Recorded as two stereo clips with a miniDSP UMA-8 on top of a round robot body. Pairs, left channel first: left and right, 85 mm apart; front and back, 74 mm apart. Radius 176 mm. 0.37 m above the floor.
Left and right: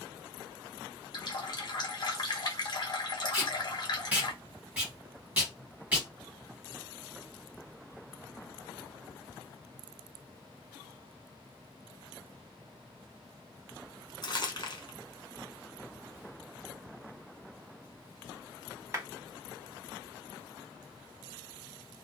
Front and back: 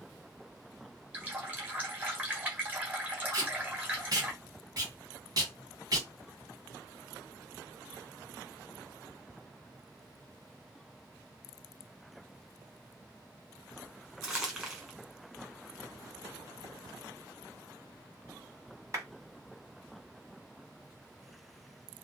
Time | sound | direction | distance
1.1 | a running tap | 115° left | 1.0 m
3.3 | tape being pulled | 160° right | 1.7 m
14.2 | crumpling | 105° left | 1.3 m
18.9 | a clap | 145° right | 1.5 m